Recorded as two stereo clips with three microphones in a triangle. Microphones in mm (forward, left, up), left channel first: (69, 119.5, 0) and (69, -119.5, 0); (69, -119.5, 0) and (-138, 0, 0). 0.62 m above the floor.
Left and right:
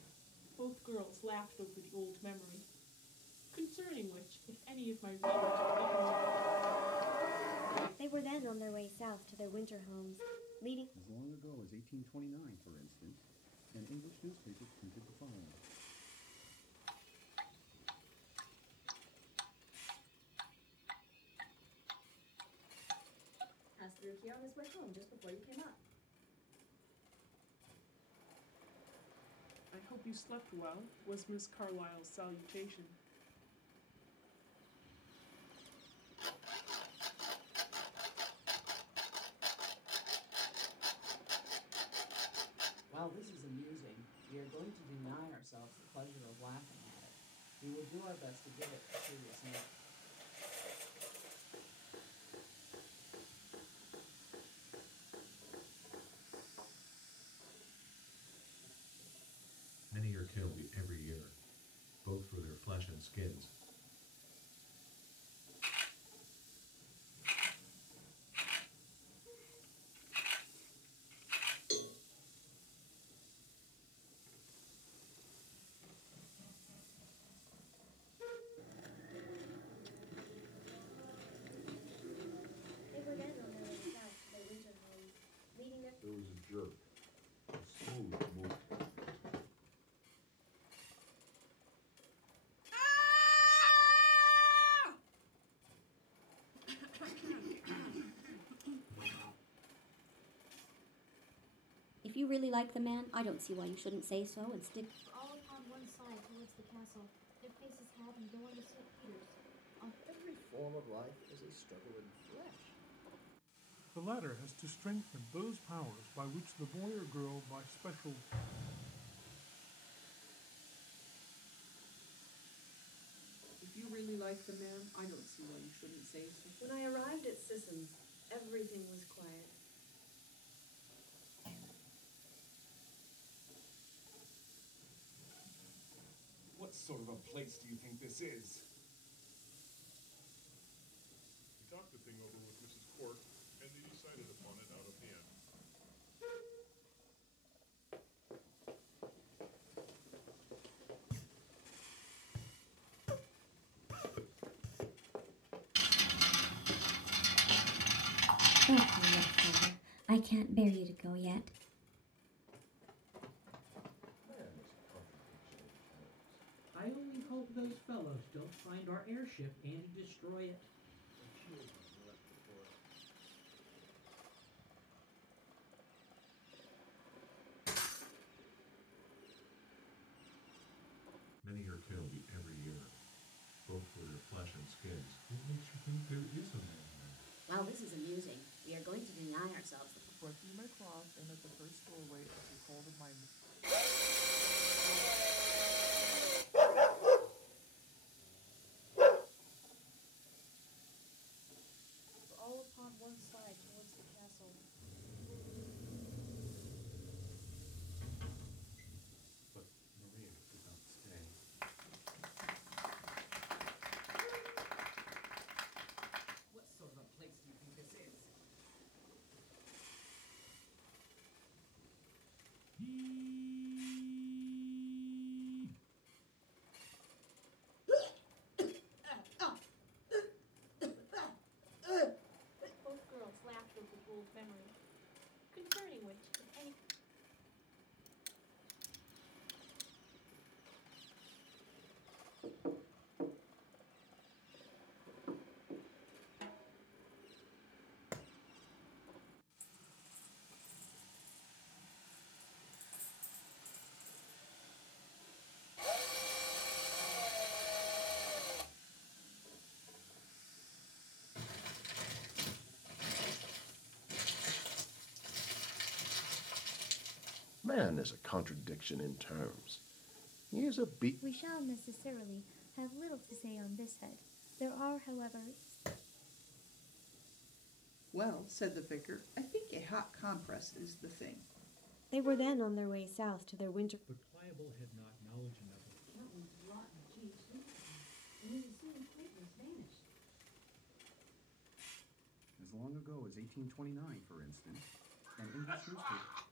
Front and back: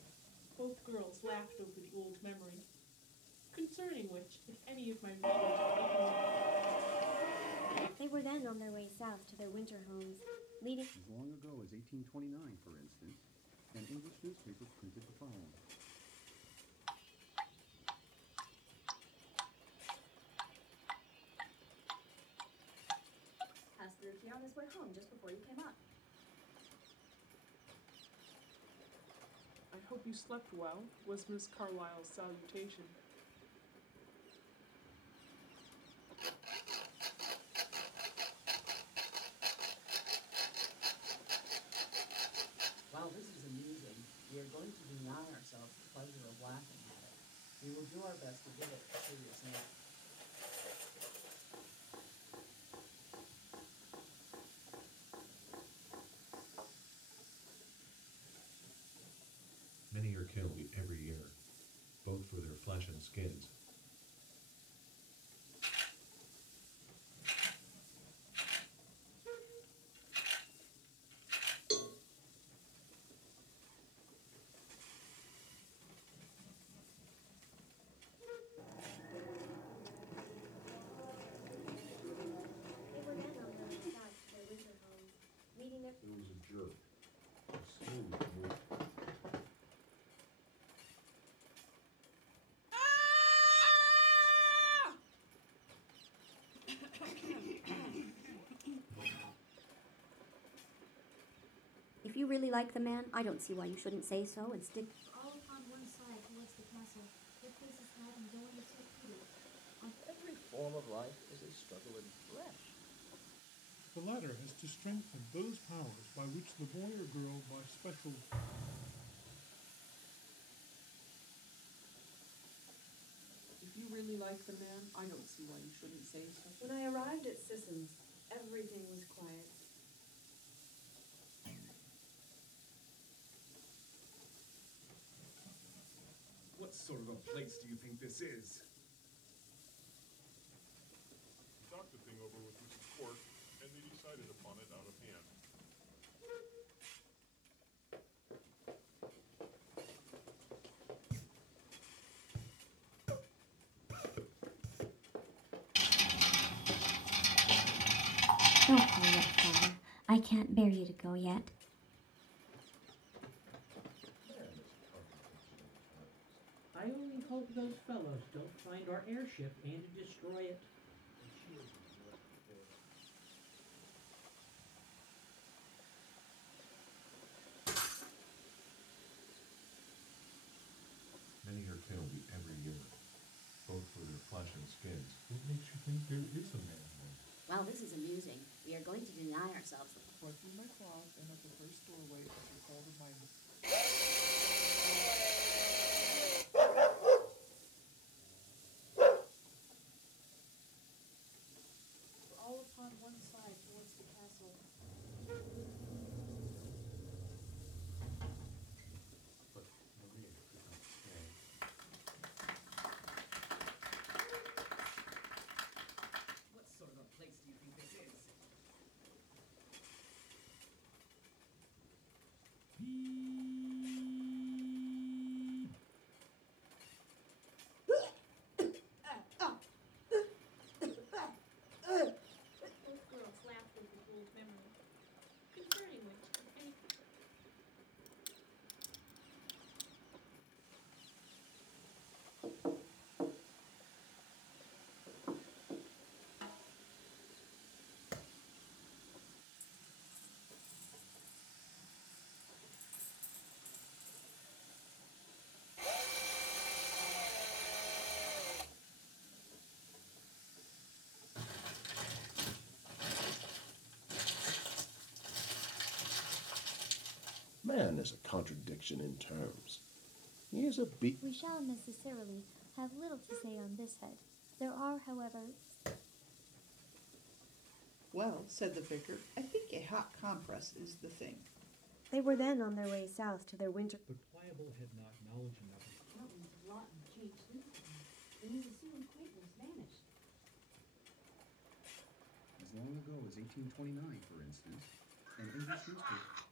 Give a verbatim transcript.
Both girls laughed over the old memory, concerning which, if any of my readers... They were then on their way south to their winter homes, leading... As long ago as eighteen twenty-nine, for instance, an English newspaper printed the following. Passed through here on his way home just before you came up. I hope you slept well, was Miss Carlyle's salutation. While this is amusing, we are going to deny ourselves the pleasure of laughing at it. We will do our best to give it a serious note. Many are killed every year, both for their flesh and skins. They were then on their way south to their winter homes, leading their... There was a jerk, a smooth move. If you really like the man, I don't see why you shouldn't say so and stick all upon one side towards the castle, their faces had and going to Saint Peter's. On every form of life is a struggle in flesh. The latter has to strengthen those powers by which the boy or girl by special... If you really like the man, I don't see why you shouldn't say so. When I arrived at Sisson's, everything was quiet. What sort of a place do you think this is? We talked the thing over with Missus Court, and they decided upon it out of hand. Don't go yet, Father. I can't bear you to go yet. I only hope those fellows don't find our airship and destroy it. Many are killed every year, both for their flesh and skins. What makes you think there is a man there? While this is amusing, we are going to deny ourselves the... Working my claws, and at the first doorway, as we called of my... all upon one side towards the castle. But Maria could not stay. What sort of a place do you think this is? Memory, concerning which, if any... Man is a contradiction in terms. He is a be- We shall necessarily have little to say on this head. There are, however... Well, said the vicar, I think a hot compress is the thing. They were then on their way south to their winter... But Pliable had not knowledge enough of... That was rotten cheap sweetness, and his assumed quaintness vanished. As long ago as eighteen twenty-nine, for instance, an English newspaper...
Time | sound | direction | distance
0.6 | a woman speaking | 25° left | 3 m
5.2 | singing | 15° left | 0.8 m
8.0 | a woman speaking | 35° left | 1.0 m
10.9 | a man speaking | 70° left | 0.7 m
16.9 | dripping | 125° right | 0.6 m
23.8 | a woman speaking | 45° left | 4.5 m
29.7 | a woman speaking | 95° left | 1.1 m
36.2 | an alarm clock | 110° left | 0.7 m
42.9 | a woman speaking | 30° left | 3.5 m
48.6 | cutlery clinking | 40° left | 6 m
51.5 | dripping | 75° left | 3 m
56.6 | a thud | 50° left | 5 m
59.9 | a man speaking | 100° left | 3 m
65.6 | a camera shutter | 10° left | 2.5 m
71.7 | a cowbell | 65° left | 2.5 m
78.6 | chewing | 110° right | 0.7 m
82.9 | a woman speaking | 50° left | 6 m
86.0 | a man speaking | 15° left | 2.5 m
87.5 | running footsteps | 30° left | 1.9 m
92.7 | a scream | 105° left | 1.0 m
96.5 | throat clearing | 90° right | 0.9 m
98.9 | a guitar | 95° left | 2.5 m
102.0 | a woman speaking | 95° right | 0.8 m
105.0 | a woman speaking | 5° right | 4.5 m
110.0 | a man speaking | 115° right | 0.9 m
114.0 | a man speaking | 15° right | 0.7 m
118.3 | an explosion | 50° left | 2 m
123.6 | a woman speaking | 90° left | 1.7 m
126.6 | a woman speaking | 90° left | 2.5 m
131.4 | a clunk | 5° right | 4.5 m
136.6 | a man speaking | 35° right | 2 m
141.6 | a man speaking | 50° left | 1.6 m
147.9 | running footsteps | straight ahead | 3.5 m
151.1 | a pop | 110° left | 1.4 m
154.0 | running footsteps | 25° right | 1.3 m
155.8 | dripping | 90° right | 0.9 m
158.7 | a woman speaking | 115° right | 1.3 m
162.5 | running footsteps | 10° left | 4.5 m
164.2 | a man speaking | 25° left | 2 m
166.7 | a man speaking | 115° left | 2.0 m
171.2 | a man speaking | 5° left | 5 m
177.7 | breaking glass | 40° left | 4.5 m
181.4 | a man speaking | 80° left | 3.5 m
185.3 | a man speaking | 95° left | 3.5 m
187.5 | a woman speaking | 60° right | 1.4 m
190.2 | a woman speaking | 20° right | 1.1 m
192.2 | a gunshot | 80° left | 4 m
193.6 | a drill | 70° right | 1.0 m
196.5 | a dog barking | 30° left | 0.7 m
202.3 | a woman speaking | 30° left | 1.9 m
204.8 | a sliding door | 75° left | 4.5 m
209.5 | a man speaking | 35° left | 2.5 m
211.6 | a clap | 5° right | 2.5 m
216.5 | a man speaking | 5° right | 5 m
222.8 | a phone buzzing | 5° left | 1.5 m
227.9 | a shout | 70° left | 1.7 m
232.8 | a woman speaking | 5° left | 3.5 m
235.7 | a crack | 90° right | 0.8 m
242.4 | knocking | 135° right | 0.6 m
246.4 | a snare drum | 35° right | 1.5 m
248.1 | a clap | 10° right | 1.6 m
249.6 | a dropped coin | 10° left | 3.5 m
255.8 | a drill | 25° left | 1.9 m
261.4 | crumpling | 40° left | 4.5 m
267.6 | a man speaking | 10° left | 0.6 m
271.2 | a woman speaking | 95° left | 0.6 m
275.9 | a clap | 25° left | 3 m
278.1 | a woman speaking | 105° left | 0.9 m
282.1 | a woman speaking | 40° left | 0.6 m
284.1 | a man speaking | 115° left | 2 m
286.1 | a woman speaking | 60° left | 3 m
292.6 | a man speaking | 10° right | 1.2 m
295.3 | a cough | 5° right | 4.5 m